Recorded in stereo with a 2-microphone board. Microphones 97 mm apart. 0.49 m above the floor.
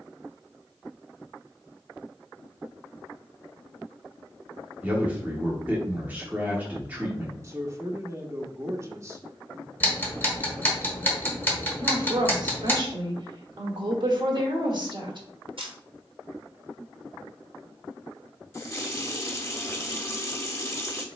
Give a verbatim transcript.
The other three were bitten or scratched in treatment. Sir Ferdinando Gorges. Not for us, especially, Uncle, but for the aerostat.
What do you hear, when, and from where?
4.8 s a man speaking: 15° right (ahead or behind), 0.9 m
7.4 s a man speaking: 30° right (ahead or behind), 0.8 m
9.8 s ticking: 20° left (ahead or behind), 1.1 m
11.8 s a woman speaking: 55° right (ahead or behind), 1.3 m
15.6 s a camera shutter: 60° right (ahead or behind), 2 m
18.5 s a running tap: 25° left (ahead or behind), 0.8 m